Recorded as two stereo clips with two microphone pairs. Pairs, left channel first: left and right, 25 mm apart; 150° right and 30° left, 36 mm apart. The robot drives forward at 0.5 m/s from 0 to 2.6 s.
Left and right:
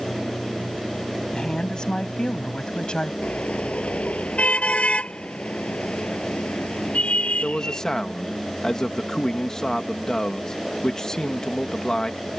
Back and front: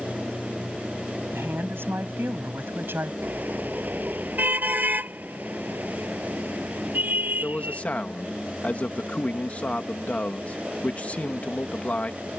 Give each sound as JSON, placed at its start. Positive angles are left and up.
{"t": 1.3, "sound": "a woman speaking", "azimuth_deg": 40}
{"t": 3.2, "sound": "a car horn", "azimuth_deg": 65}
{"t": 7.4, "sound": "a man speaking", "azimuth_deg": 160}